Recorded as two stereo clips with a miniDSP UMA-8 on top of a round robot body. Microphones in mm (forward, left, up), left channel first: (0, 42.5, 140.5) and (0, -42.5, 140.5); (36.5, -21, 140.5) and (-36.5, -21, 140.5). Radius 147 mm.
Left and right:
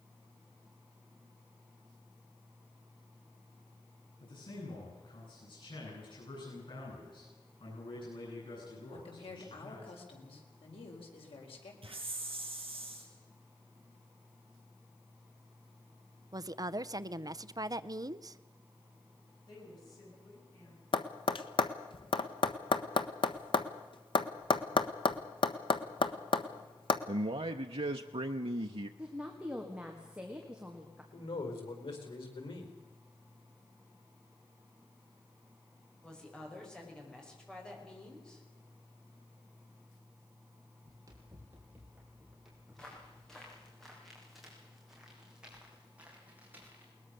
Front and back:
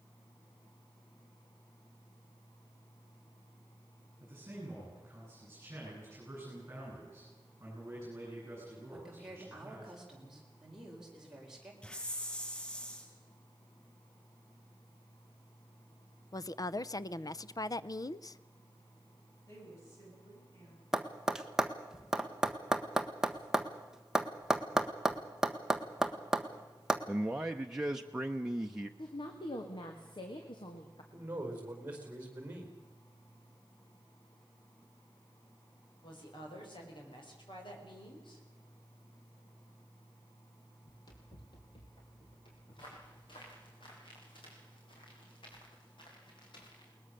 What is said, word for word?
At the same moment, Constance Channing was traversing the boundaries, on her way to Lady Augusta York. Compared to our customs, the news is very sketchy. Was the other sending a message by that means? They were simply and... Then why did you just bring me here? Did not the old man say it was only... Who knows what mysteries beneath? Was the other sending a message by that means?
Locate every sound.
4.2 s a man speaking: 115° left, 10 m
8.9 s a woman speaking: 95° left, 4.5 m
11.8 s a hiss: 75° right, 6.5 m
16.3 s a woman speaking: 40° right, 0.6 m
19.5 s a woman speaking: 50° left, 9.5 m
20.9 s tapping: 95° left, 1.4 m
27.1 s a man speaking: 100° right, 0.7 m
29.0 s a woman speaking: 10° right, 1.8 m
31.1 s a man speaking: 110° left, 5 m
36.0 s a woman speaking: 10° left, 5 m
40.9 s running footsteps: 40° right, 3 m; by 43.7 s 10° left, 5.5 m
42.7 s footsteps: 10° left, 5 m; by 46.9 s 20° right, 3.5 m